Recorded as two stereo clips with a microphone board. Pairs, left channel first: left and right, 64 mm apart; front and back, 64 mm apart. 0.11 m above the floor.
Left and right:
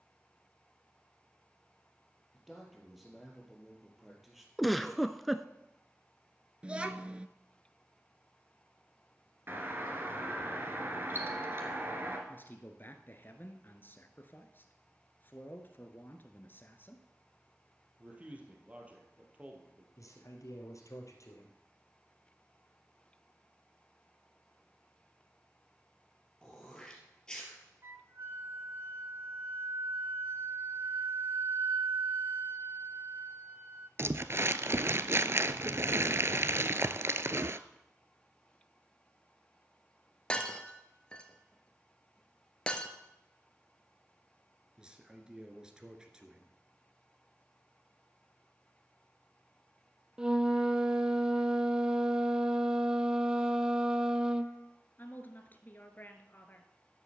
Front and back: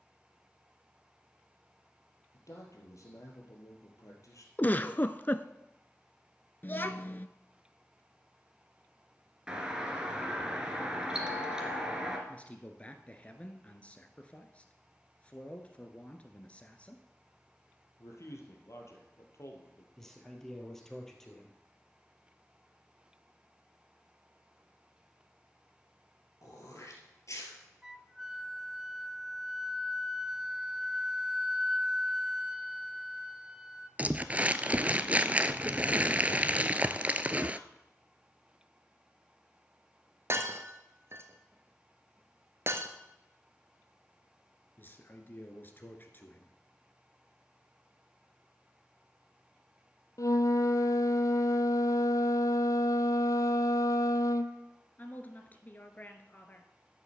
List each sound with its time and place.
2.3 s a man speaking: straight ahead, 3.5 m
4.6 s a giggle: straight ahead, 0.6 m
6.6 s a child speaking: 30° right, 0.8 m
9.5 s a doorbell: 110° right, 2.5 m
12.3 s a man speaking: 60° left, 1.5 m
18.0 s a man speaking: 25° right, 2.5 m
20.0 s a man speaking: 85° left, 2.5 m
26.4 s throat clearing: 15° left, 3 m
27.8 s a flute: 100° right, 0.6 m
34.0 s crumpling: 120° right, 0.6 m
40.3 s breaking glass: 160° left, 1.2 m
44.8 s a man speaking: 20° right, 1.8 m
50.2 s a flute: 10° right, 0.8 m
55.0 s a woman speaking: 50° left, 1.6 m